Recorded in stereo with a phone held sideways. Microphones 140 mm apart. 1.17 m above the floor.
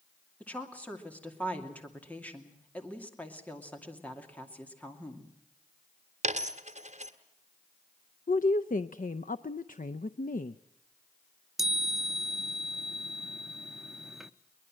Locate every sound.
0.4 s a woman speaking: 10° left (ahead or behind), 2.5 m
6.2 s a dropped coin: 55° right (ahead or behind), 1.5 m
8.3 s a woman speaking: 75° left (ahead or behind), 0.5 m
11.6 s a chime: centre (ahead or behind), 0.6 m